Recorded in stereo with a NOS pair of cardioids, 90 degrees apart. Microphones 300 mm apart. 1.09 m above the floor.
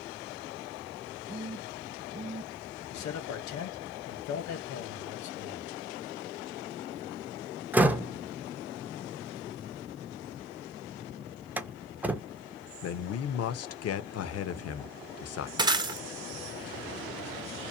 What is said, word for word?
Set up our tent and fill that pan once again. Then we must get ahead of him, decided.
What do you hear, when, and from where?
1.3 s a phone buzzing: 15° right, 0.6 m
2.9 s a man speaking: 70° left, 1.1 m
7.7 s a door slam: 5° right, 0.5 m
12.8 s a man speaking: 55° left, 0.7 m
15.6 s breaking glass: 15° right, 0.6 m